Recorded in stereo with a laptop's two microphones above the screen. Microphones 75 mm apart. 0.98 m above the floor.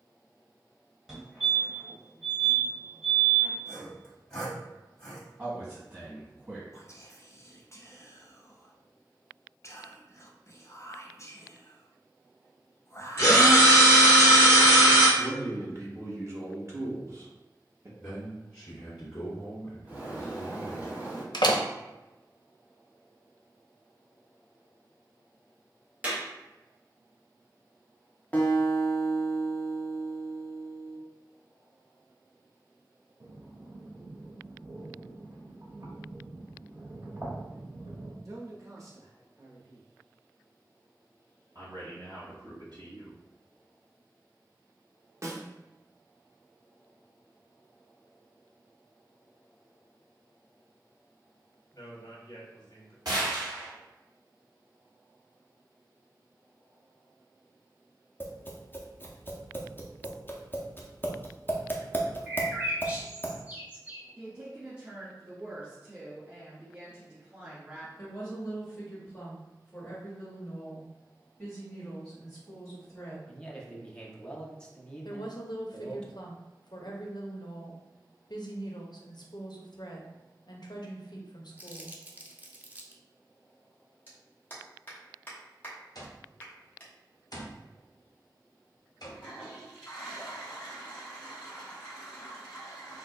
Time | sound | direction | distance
1.1 | a fire alarm | centre (ahead or behind) | 1.9 m
3.6 | sawing | 10° left (ahead or behind) | 1.9 m
5.4 | a man speaking | 25° right (ahead or behind) | 1.3 m
6.7 | whispering | 40° left (ahead or behind) | 0.7 m
13.2 | a drill | 35° left (ahead or behind) | 1.5 m
15.2 | a man speaking | 40° right (ahead or behind) | 1.1 m
18.0 | a man speaking | 20° left (ahead or behind) | 1.9 m
19.9 | a bird | 20° right (ahead or behind) | 1.1 m
21.3 | a door slam | 75° left (ahead or behind) | 0.5 m
26.0 | a clap | 20° right (ahead or behind) | 0.8 m
28.3 | a guitar | 20° left (ahead or behind) | 0.7 m
33.2 | breathing | 60° right (ahead or behind) | 1.1 m
38.2 | a man speaking | 45° right (ahead or behind) | 1.4 m
41.5 | a man speaking | 65° right (ahead or behind) | 1.4 m
45.2 | a snare drum | 45° right (ahead or behind) | 0.8 m
51.7 | a man speaking | 60° left (ahead or behind) | 1.3 m
53.0 | a gunshot | 65° right (ahead or behind) | 1.9 m
58.2 | tapping | 25° left (ahead or behind) | 0.6 m
62.3 | a bird | 20° right (ahead or behind) | 0.9 m
64.2 | a woman speaking | 25° right (ahead or behind) | 1.6 m
68.0 | a woman speaking | centre (ahead or behind) | 1.6 m
73.3 | a man speaking | 10° left (ahead or behind) | 0.6 m
75.0 | a woman speaking | 65° left (ahead or behind) | 0.7 m
81.6 | crumpling | 20° right (ahead or behind) | 0.6 m
84.1 | a clap | 25° left (ahead or behind) | 0.9 m
86.0 | an alarm clock | 55° left (ahead or behind) | 0.7 m
89.0 | a toilet flushing | 15° left (ahead or behind) | 2.0 m